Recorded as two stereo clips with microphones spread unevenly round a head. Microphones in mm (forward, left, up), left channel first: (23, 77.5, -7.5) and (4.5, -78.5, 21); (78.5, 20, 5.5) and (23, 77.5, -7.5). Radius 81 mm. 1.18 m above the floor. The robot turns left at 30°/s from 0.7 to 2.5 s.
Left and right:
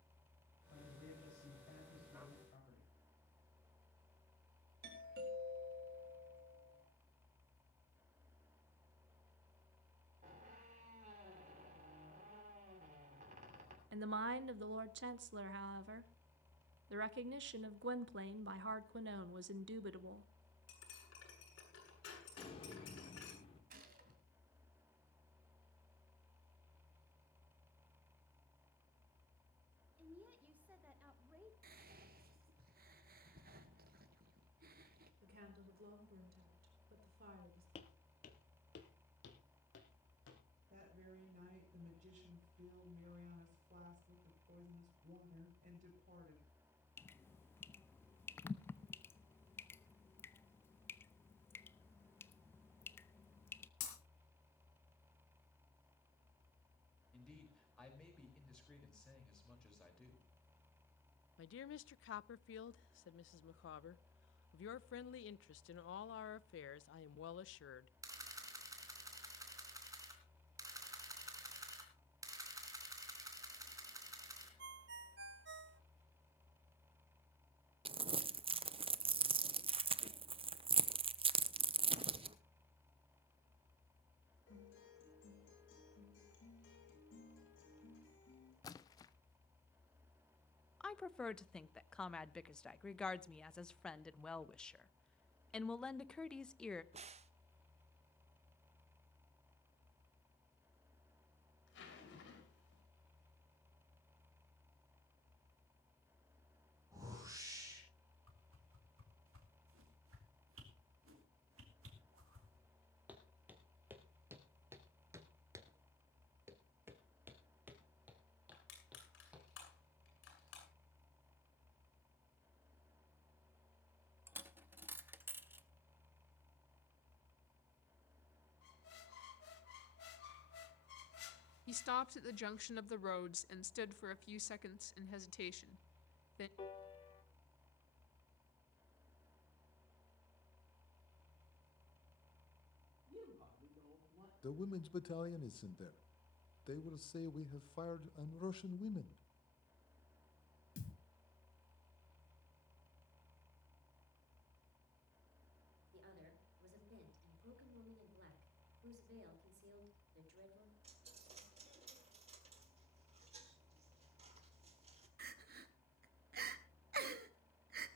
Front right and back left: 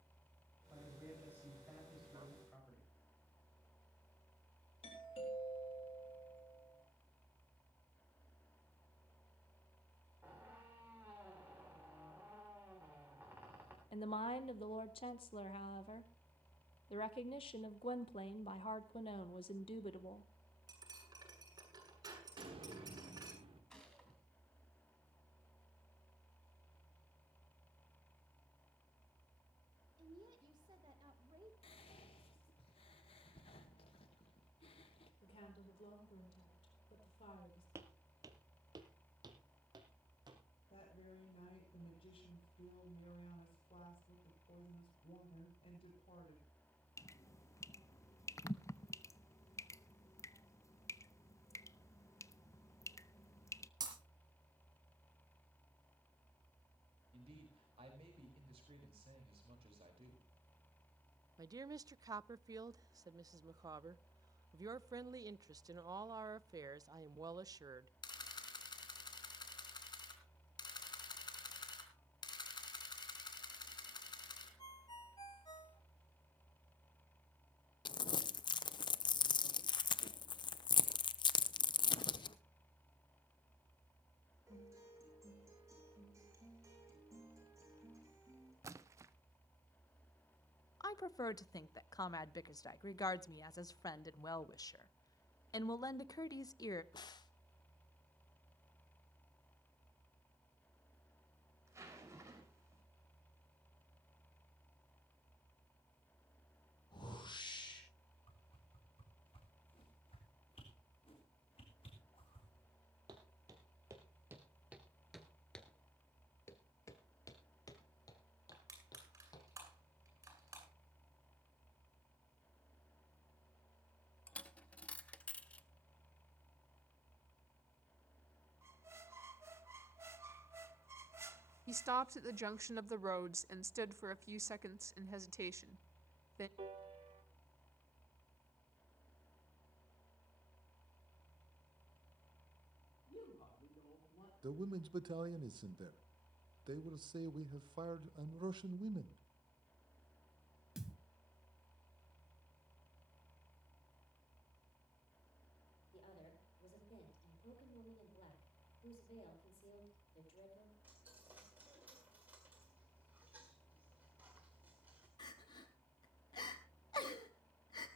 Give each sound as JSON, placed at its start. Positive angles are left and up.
{"t": 0.7, "sound": "a man speaking", "azimuth_deg": 85, "distance_m": 5.5}
{"t": 4.8, "sound": "a doorbell", "azimuth_deg": -70, "distance_m": 3.5}
{"t": 10.2, "sound": "a squeak", "azimuth_deg": -145, "distance_m": 3.0}
{"t": 13.9, "sound": "a woman speaking", "azimuth_deg": -85, "distance_m": 0.8}
{"t": 20.7, "sound": "cutlery clinking", "azimuth_deg": 95, "distance_m": 7.0}
{"t": 22.4, "sound": "an explosion", "azimuth_deg": 145, "distance_m": 3.0}
{"t": 23.7, "sound": "a gunshot", "azimuth_deg": -130, "distance_m": 2.5}
{"t": 30.0, "sound": "a woman speaking", "azimuth_deg": 180, "distance_m": 1.7}
{"t": 31.6, "sound": "whispering", "azimuth_deg": -65, "distance_m": 1.4}
{"t": 35.2, "sound": "a woman speaking", "azimuth_deg": -65, "distance_m": 3.5}
{"t": 37.8, "sound": "footsteps", "azimuth_deg": 110, "distance_m": 1.2}
{"t": 40.7, "sound": "a woman speaking", "azimuth_deg": -60, "distance_m": 7.0}
{"t": 47.0, "sound": "dripping", "azimuth_deg": 5, "distance_m": 0.7}
{"t": 53.8, "sound": "breaking glass", "azimuth_deg": 95, "distance_m": 5.5}
{"t": 57.1, "sound": "a man speaking", "azimuth_deg": 170, "distance_m": 5.0}
{"t": 61.4, "sound": "a woman speaking", "azimuth_deg": 90, "distance_m": 0.6}
{"t": 68.0, "sound": "a camera shutter", "azimuth_deg": -30, "distance_m": 3.0}
{"t": 74.6, "sound": "a ringtone", "azimuth_deg": -105, "distance_m": 0.8}
{"t": 77.8, "sound": "crumpling", "azimuth_deg": -40, "distance_m": 0.8}
{"t": 84.5, "sound": "a guitar", "azimuth_deg": 80, "distance_m": 9.0}
{"t": 88.6, "sound": "a splash", "azimuth_deg": 130, "distance_m": 0.6}
{"t": 90.8, "sound": "a woman speaking", "azimuth_deg": 0, "distance_m": 0.7}
{"t": 96.9, "sound": "a crack", "azimuth_deg": -60, "distance_m": 0.5}
{"t": 101.7, "sound": "a zipper", "azimuth_deg": 80, "distance_m": 5.5}
{"t": 106.9, "sound": "a whoosh", "azimuth_deg": -25, "distance_m": 6.5}
{"t": 108.3, "sound": "a whoosh", "azimuth_deg": -105, "distance_m": 3.0}
{"t": 113.1, "sound": "footsteps", "azimuth_deg": -170, "distance_m": 2.0}
{"t": 118.5, "sound": "crushing", "azimuth_deg": 85, "distance_m": 9.0}
{"t": 124.3, "sound": "a dropped coin", "azimuth_deg": -65, "distance_m": 0.6}
{"t": 128.6, "sound": "a squeak", "azimuth_deg": 75, "distance_m": 0.9}
{"t": 131.7, "sound": "a woman speaking", "azimuth_deg": 80, "distance_m": 0.5}
{"t": 136.6, "sound": "a piano", "azimuth_deg": 140, "distance_m": 1.3}
{"t": 143.1, "sound": "a man speaking", "azimuth_deg": -40, "distance_m": 3.5}
{"t": 144.4, "sound": "a man speaking", "azimuth_deg": 135, "distance_m": 0.8}
{"t": 150.8, "sound": "a thud", "azimuth_deg": 45, "distance_m": 2.5}
{"t": 155.9, "sound": "a woman speaking", "azimuth_deg": -75, "distance_m": 4.5}
{"t": 160.8, "sound": "a dropped coin", "azimuth_deg": -145, "distance_m": 1.7}
{"t": 165.2, "sound": "crying", "azimuth_deg": -85, "distance_m": 1.0}